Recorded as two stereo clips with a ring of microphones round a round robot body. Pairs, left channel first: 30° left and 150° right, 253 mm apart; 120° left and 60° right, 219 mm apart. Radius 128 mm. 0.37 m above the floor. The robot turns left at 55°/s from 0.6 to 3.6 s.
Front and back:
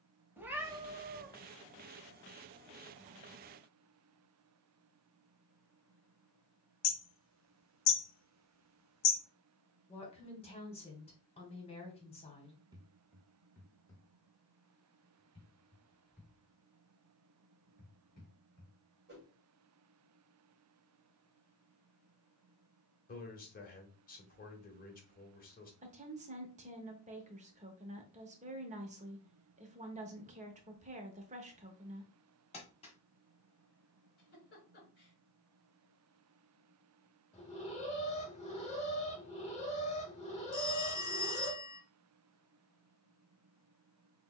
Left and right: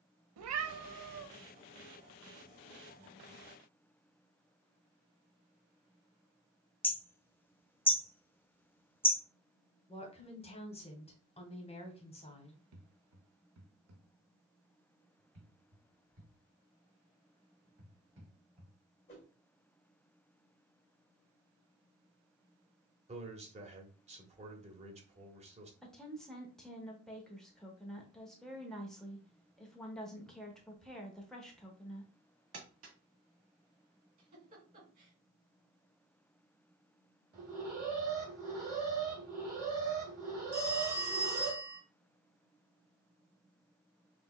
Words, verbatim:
Larkham and Townsend on the American side. Pillars that had supported the ridgepole were still... A ten cent tin of baker's coconut does very nicely if one doesn't care to prepare the fresh coconut.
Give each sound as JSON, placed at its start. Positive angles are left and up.
{"t": 0.4, "sound": "a cat meowing", "azimuth_deg": -65, "distance_m": 0.6}
{"t": 6.8, "sound": "hammering", "azimuth_deg": 40, "distance_m": 0.8}
{"t": 9.9, "sound": "a woman speaking", "azimuth_deg": 80, "distance_m": 1.3}
{"t": 12.7, "sound": "footsteps", "azimuth_deg": -75, "distance_m": 0.7}
{"t": 19.1, "sound": "a whoosh", "azimuth_deg": 175, "distance_m": 1.9}
{"t": 23.1, "sound": "a man speaking", "azimuth_deg": -10, "distance_m": 1.2}
{"t": 25.8, "sound": "a woman speaking", "azimuth_deg": -155, "distance_m": 0.8}
{"t": 32.5, "sound": "crumpling", "azimuth_deg": -35, "distance_m": 1.6}
{"t": 34.2, "sound": "a giggle", "azimuth_deg": -15, "distance_m": 2.5}
{"t": 37.3, "sound": "an alarm", "azimuth_deg": -30, "distance_m": 3.0}
{"t": 40.5, "sound": "a phone ringing", "azimuth_deg": -15, "distance_m": 3.0}